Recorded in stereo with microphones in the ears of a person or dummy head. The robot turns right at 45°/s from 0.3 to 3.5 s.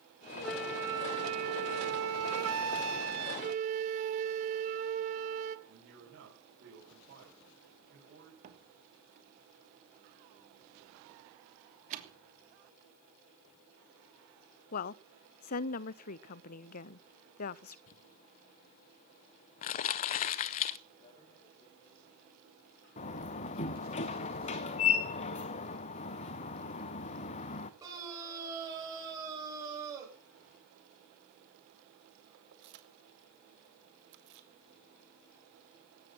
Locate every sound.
0.4 s a flute: straight behind, 1.7 m; by 5.6 s 45° right, 1.7 m
5.7 s a man speaking: 70° right (ahead or behind), 7 m
8.4 s a door slam: 40° right (ahead or behind), 3 m
14.7 s a woman speaking: 45° left (ahead or behind), 0.5 m
17.9 s crumpling: 50° left (ahead or behind), 0.6 m
20.9 s a man speaking: 25° left (ahead or behind), 6 m
23.0 s a door slam: 35° left (ahead or behind), 1.0 m
27.8 s a scream: 20° right (ahead or behind), 9 m
32.3 s keys jangling: 65° right (ahead or behind), 2.5 m